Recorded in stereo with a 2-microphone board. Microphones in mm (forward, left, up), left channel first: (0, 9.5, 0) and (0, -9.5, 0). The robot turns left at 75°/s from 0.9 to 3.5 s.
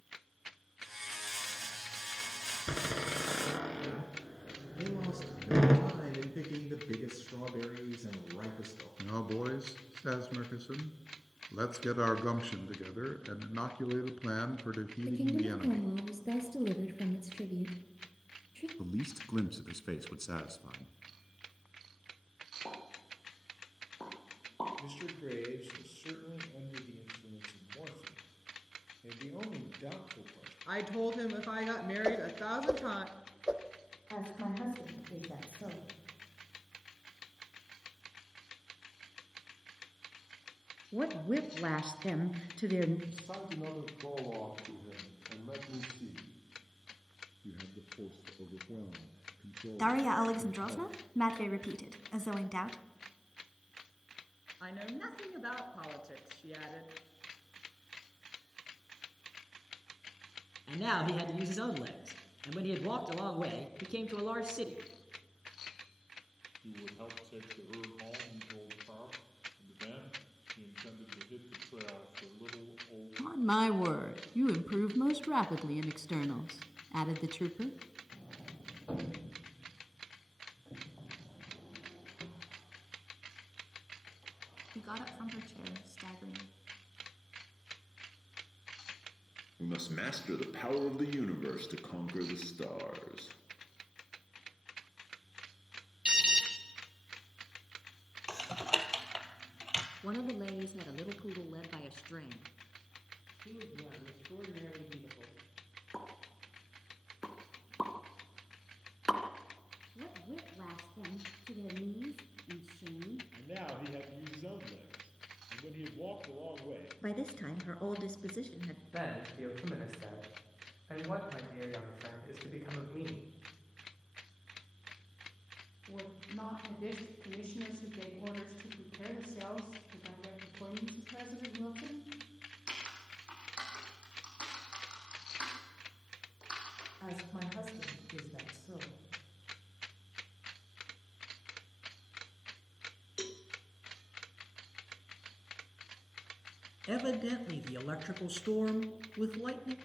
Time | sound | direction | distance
2.7 | a door slam | 45° left (ahead or behind) | 1.6 m
4.8 | a man speaking | 20° right (ahead or behind) | 2.5 m
9.0 | a man speaking | 35° left (ahead or behind) | 1.6 m
15.1 | a woman speaking | 10° right (ahead or behind) | 2.5 m
18.8 | a man speaking | 15° left (ahead or behind) | 1.2 m
22.6 | a pop | 75° left (ahead or behind) | 7 m
24.8 | a man speaking | 5° left (ahead or behind) | 3.5 m
30.7 | a woman speaking | 35° right (ahead or behind) | 1.9 m
32.0 | a whoosh | 25° right (ahead or behind) | 2 m
34.1 | a woman speaking | 70° left (ahead or behind) | 7 m
40.9 | a woman speaking | 45° right (ahead or behind) | 1.7 m
43.1 | a man speaking | 60° left (ahead or behind) | 5.5 m
47.4 | a man speaking | 50° left (ahead or behind) | 1.9 m
49.8 | a woman speaking | 20° left (ahead or behind) | 1.1 m
54.6 | a woman speaking | 30° right (ahead or behind) | 2.5 m
60.7 | a man speaking | 35° right (ahead or behind) | 2.0 m
66.6 | a man speaking | 35° right (ahead or behind) | 5 m
73.2 | a woman speaking | 15° left (ahead or behind) | 1.0 m
78.1 | a sliding door | 65° right (ahead or behind) | 3.5 m
84.8 | a woman speaking | centre (ahead or behind) | 1.4 m
89.6 | a man speaking | 40° left (ahead or behind) | 2.5 m
96.0 | an alarm | 60° right (ahead or behind) | 4 m
98.3 | typing on a keyboard | 30° left (ahead or behind) | 1.7 m
100.0 | a woman speaking | 40° left (ahead or behind) | 1.4 m
103.5 | a man speaking | 35° left (ahead or behind) | 5 m
105.9 | a pop | 5° right (ahead or behind) | 2 m
110.0 | a woman speaking | 5° right (ahead or behind) | 1.7 m
113.3 | a man speaking | 60° right (ahead or behind) | 4 m
117.0 | a woman speaking | 45° left (ahead or behind) | 2.0 m
118.9 | a man speaking | 15° right (ahead or behind) | 8 m
125.9 | a woman speaking | 50° left (ahead or behind) | 8 m
132.7 | typing on a keyboard | 50° right (ahead or behind) | 8 m
137.0 | a woman speaking | 20° left (ahead or behind) | 9 m
143.2 | a cowbell | 20° left (ahead or behind) | 1.7 m
146.9 | a man speaking | 15° left (ahead or behind) | 2 m